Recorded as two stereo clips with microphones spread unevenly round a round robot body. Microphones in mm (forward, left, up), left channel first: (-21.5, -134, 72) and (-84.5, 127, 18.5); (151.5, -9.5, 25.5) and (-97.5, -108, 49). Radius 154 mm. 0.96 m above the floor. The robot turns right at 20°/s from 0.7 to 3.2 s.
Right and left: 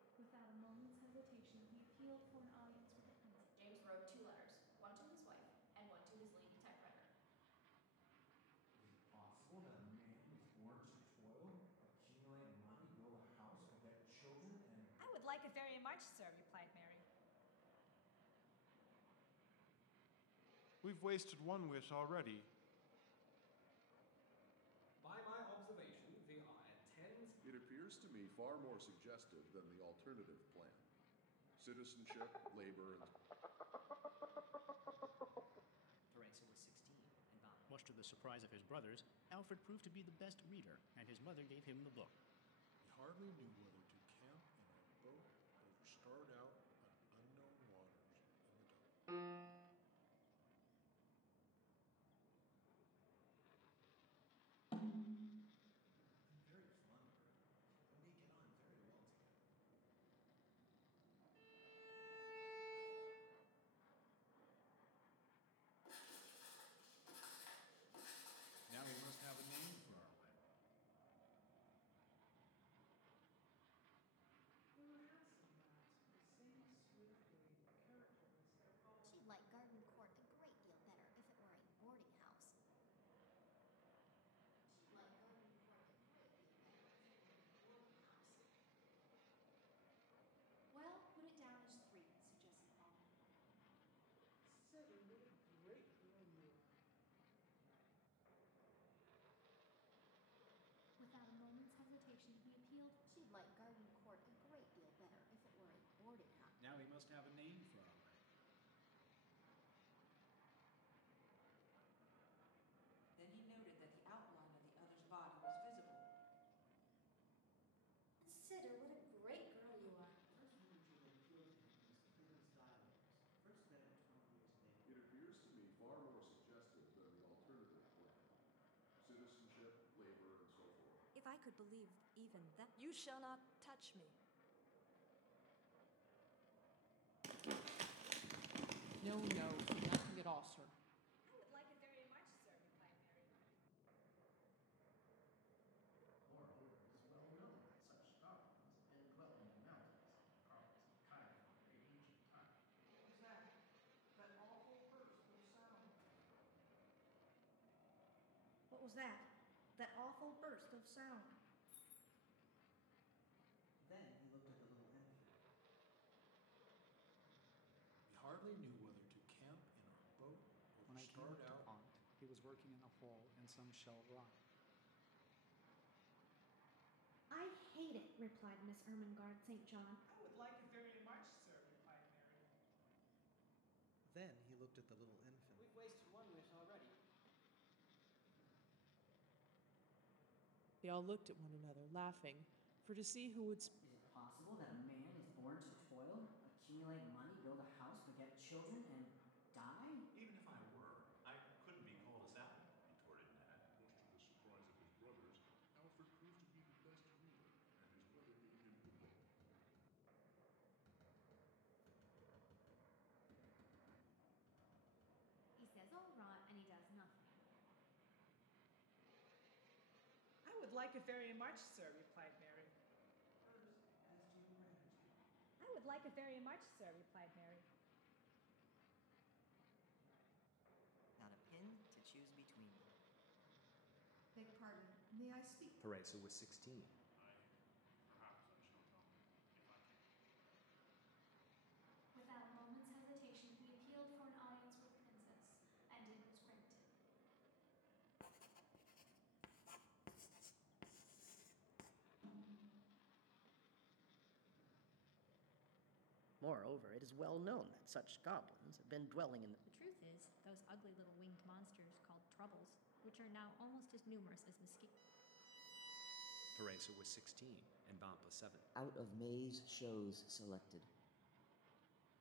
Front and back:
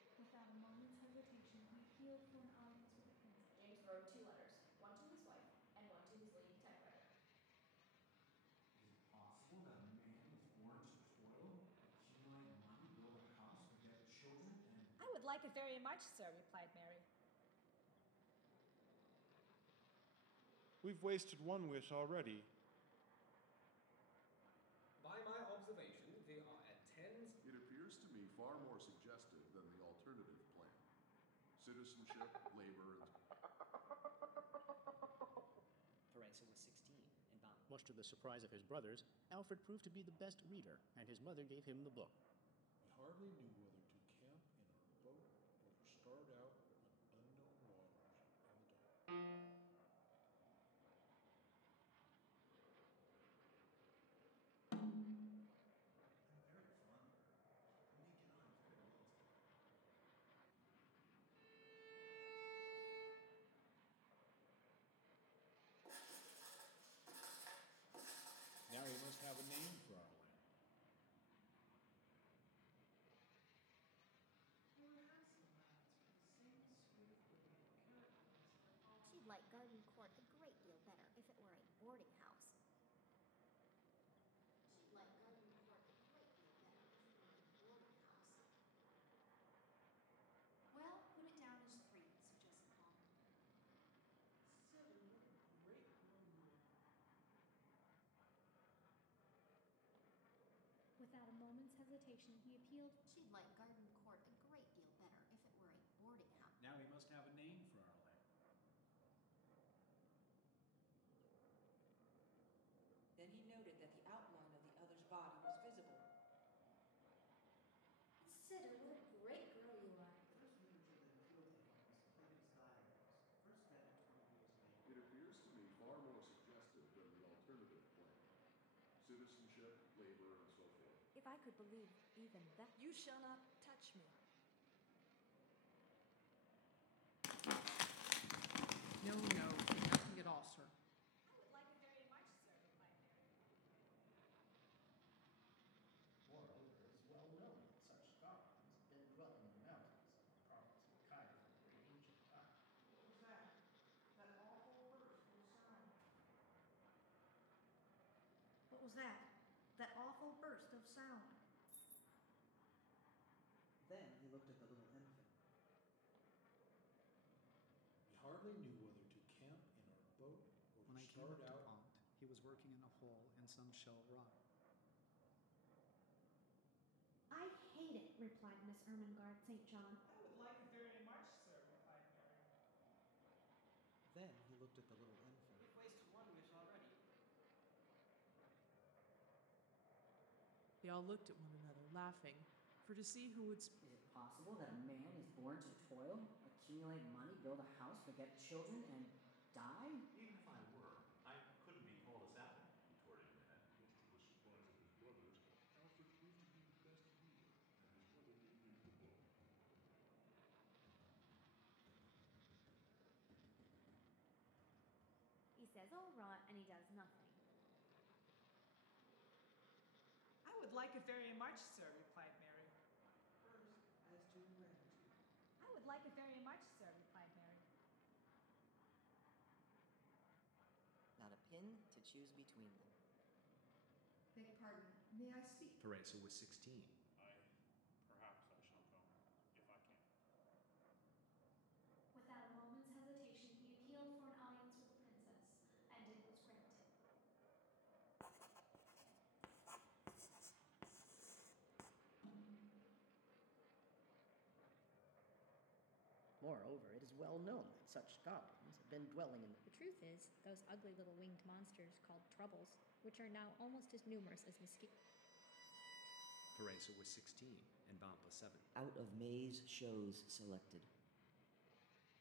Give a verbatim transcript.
Without a moment's hesitation, he appealed for an audience with the prince. James wrote two letters, one to his wife and one to his lady typewriter. Is it possible that a man with forged toil, accumulating money, build a house, and get children, and... I would like it very much, sir, replied Mary. We've wasted one wish already. By my observation, the eye tends... It appears to me far more suggestive than the alternative plan. Citizenship, labor, and... Teresa was sixteen and not... Much to the surprise of his brothers, Alfred proved to be the best reader, and his mother gave him the book. He hardly knew whether to camp in a boat or start out on unknown waters in the dark. Now he must have a name for our land. She'd like Garden Court a great deal better if it were a boarding house. She'd like Garden Court a great deal better if it were a boarding house. Well, put it down as three, suggested Paul. Seven would be great for Without a moment's hesitation, he appealed. She'd like Garden Court a great deal better if it were a boarding house. Now we must have a name for our land. Then he noted that the outline of the other's body was visible. Consider what a great girl you are. It appears to me far more suggestive than the alternative plan. Citizenship, labor, and so forth. If I could believe even that. You shall not touch me. No, no, nothing at all, sir. I would like it very much, sir, replied Mary. Moreover, it is well known that such goblins have been dwelling in mountains in the province of Cairo in very ancient time. Exactly. But all first will sound. What was that? That awful burst of sound. Then he looked at the little infant. He hardly knew whether to camp in a boat or when start I came out. On, he was working in a hole in some shell rock. I hate it, replied Miss Ermengarde Saint John. I would like it very much, sir, replied Mary. Then he looked at the little infant. We've wasted one wish already. They all looked at one another, laughing, for to see who would speak. Is it possible that a man is born to toil, accumulate money, build a house, beget children, and die? Even if I were, I couldn't be called as that, retorted Ned. Much to the surprise of his brothers, Alfred proved to be the best reader, and his mother gave him the book. He says all right, and he does nothing. I would like it very much, sir, replied Mary. First, as to gratitude. I would like it very much, sir, replied Mary. Not a pin to choose between. Beg your pardon, may I speak? Teresa was sixteen. I, perhaps I shall tell her, if I can. Without a moment's hesitation, he appealed for an audience with the princess, and it was granted. Moreover, it is well known that such goblins have been dwelling in the... The truth is, those ugly little winged monsters called troubles, which are now almost as numerous as mosquitoes. Teresa was sixteen, and Vampa seven. Out of May's shows selected.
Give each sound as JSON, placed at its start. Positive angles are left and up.
{"t": 0.2, "sound": "a woman speaking", "azimuth_deg": 45, "distance_m": 1.6}
{"t": 3.6, "sound": "a woman speaking", "azimuth_deg": 125, "distance_m": 5.5}
{"t": 8.7, "sound": "a man speaking", "azimuth_deg": 20, "distance_m": 5.0}
{"t": 15.0, "sound": "a woman speaking", "azimuth_deg": -85, "distance_m": 1.2}
{"t": 20.8, "sound": "a man speaking", "azimuth_deg": -95, "distance_m": 0.5}
{"t": 25.0, "sound": "a man speaking", "azimuth_deg": -30, "distance_m": 3.5}
{"t": 27.4, "sound": "a man speaking", "azimuth_deg": 155, "distance_m": 1.4}
{"t": 32.1, "sound": "laughter", "azimuth_deg": -160, "distance_m": 0.8}
{"t": 36.1, "sound": "a man speaking", "azimuth_deg": -90, "distance_m": 1.9}
{"t": 37.7, "sound": "a man speaking", "azimuth_deg": -80, "distance_m": 0.6}
{"t": 42.8, "sound": "a man speaking", "azimuth_deg": 130, "distance_m": 1.2}
{"t": 49.1, "sound": "a piano", "azimuth_deg": -175, "distance_m": 1.2}
{"t": 54.7, "sound": "a snare drum", "azimuth_deg": -10, "distance_m": 1.2}
{"t": 56.2, "sound": "a man speaking", "azimuth_deg": 160, "distance_m": 5.0}
{"t": 61.4, "sound": "a violin", "azimuth_deg": 150, "distance_m": 6.0}
{"t": 65.8, "sound": "writing", "azimuth_deg": -80, "distance_m": 5.0}
{"t": 68.7, "sound": "a man speaking", "azimuth_deg": -45, "distance_m": 1.2}
{"t": 74.8, "sound": "a woman speaking", "azimuth_deg": 10, "distance_m": 10.0}
{"t": 79.0, "sound": "a woman speaking", "azimuth_deg": -75, "distance_m": 1.6}
{"t": 84.7, "sound": "a woman speaking", "azimuth_deg": -25, "distance_m": 10.0}
{"t": 90.7, "sound": "a woman speaking", "azimuth_deg": 35, "distance_m": 3.0}
{"t": 94.4, "sound": "a woman speaking", "azimuth_deg": -165, "distance_m": 3.5}
{"t": 101.0, "sound": "a woman speaking", "azimuth_deg": -40, "distance_m": 1.0}
{"t": 103.1, "sound": "a woman speaking", "azimuth_deg": 10, "distance_m": 1.9}
{"t": 106.6, "sound": "a man speaking", "azimuth_deg": 60, "distance_m": 1.5}
{"t": 113.2, "sound": "a woman speaking", "azimuth_deg": -100, "distance_m": 3.5}
{"t": 115.4, "sound": "a piano", "azimuth_deg": 5, "distance_m": 9.5}
{"t": 118.2, "sound": "a woman speaking", "azimuth_deg": 70, "distance_m": 3.0}
{"t": 120.3, "sound": "a man speaking", "azimuth_deg": 55, "distance_m": 9.5}
{"t": 124.8, "sound": "a man speaking", "azimuth_deg": -25, "distance_m": 2.5}
{"t": 131.2, "sound": "a woman speaking", "azimuth_deg": 105, "distance_m": 0.7}
{"t": 132.8, "sound": "a woman speaking", "azimuth_deg": 175, "distance_m": 0.8}
{"t": 137.2, "sound": "crumpling", "azimuth_deg": 30, "distance_m": 0.5}
{"t": 139.0, "sound": "a woman speaking", "azimuth_deg": 50, "distance_m": 0.8}
{"t": 141.2, "sound": "a woman speaking", "azimuth_deg": 160, "distance_m": 3.0}
{"t": 146.3, "sound": "a man speaking", "azimuth_deg": -35, "distance_m": 10.0}
{"t": 152.9, "sound": "a woman speaking", "azimuth_deg": 115, "distance_m": 6.5}
{"t": 156.0, "sound": "an explosion", "azimuth_deg": -165, "distance_m": 8.0}
{"t": 158.7, "sound": "a woman speaking", "azimuth_deg": 55, "distance_m": 1.7}
{"t": 161.7, "sound": "keys jangling", "azimuth_deg": -55, "distance_m": 1.9}
{"t": 163.8, "sound": "a man speaking", "azimuth_deg": -55, "distance_m": 2.5}
{"t": 168.1, "sound": "a man speaking", "azimuth_deg": 90, "distance_m": 1.8}
{"t": 170.9, "sound": "a man speaking", "azimuth_deg": 25, "distance_m": 0.9}
{"t": 177.3, "sound": "a woman speaking", "azimuth_deg": 140, "distance_m": 1.4}
{"t": 180.1, "sound": "a woman speaking", "azimuth_deg": 90, "distance_m": 5.0}
{"t": 184.1, "sound": "a man speaking", "azimuth_deg": 130, "distance_m": 0.9}
{"t": 185.6, "sound": "a man speaking", "azimuth_deg": -155, "distance_m": 3.0}
{"t": 190.8, "sound": "a woman speaking", "azimuth_deg": 160, "distance_m": 0.5}
{"t": 193.8, "sound": "a man speaking", "azimuth_deg": -80, "distance_m": 2.0}
{"t": 200.1, "sound": "a man speaking", "azimuth_deg": 120, "distance_m": 4.5}
{"t": 203.8, "sound": "a man speaking", "azimuth_deg": 135, "distance_m": 3.5}
{"t": 208.8, "sound": "tapping", "azimuth_deg": 130, "distance_m": 4.0}
{"t": 215.6, "sound": "a woman speaking", "azimuth_deg": -55, "distance_m": 1.1}
{"t": 220.4, "sound": "a woman speaking", "azimuth_deg": 50, "distance_m": 1.3}
{"t": 223.4, "sound": "a woman speaking", "azimuth_deg": -65, "distance_m": 8.5}
{"t": 225.6, "sound": "a woman speaking", "azimuth_deg": 160, "distance_m": 0.7}
{"t": 231.2, "sound": "a man speaking", "azimuth_deg": -85, "distance_m": 1.1}
{"t": 234.3, "sound": "a woman speaking", "azimuth_deg": 80, "distance_m": 1.9}
{"t": 235.8, "sound": "a man speaking", "azimuth_deg": -165, "distance_m": 1.0}
{"t": 237.2, "sound": "a man speaking", "azimuth_deg": -35, "distance_m": 2.5}
{"t": 242.1, "sound": "a woman speaking", "azimuth_deg": 105, "distance_m": 8.5}
{"t": 248.2, "sound": "writing", "azimuth_deg": -35, "distance_m": 0.8}
{"t": 252.2, "sound": "a snare drum", "azimuth_deg": 50, "distance_m": 9.5}
{"t": 256.4, "sound": "a man speaking", "azimuth_deg": 140, "distance_m": 0.6}
{"t": 259.7, "sound": "a woman speaking", "azimuth_deg": -30, "distance_m": 0.9}
{"t": 265.0, "sound": "a violin", "azimuth_deg": 120, "distance_m": 2.5}
{"t": 266.6, "sound": "a man speaking", "azimuth_deg": 70, "distance_m": 0.6}
{"t": 268.8, "sound": "a man speaking", "azimuth_deg": -160, "distance_m": 0.7}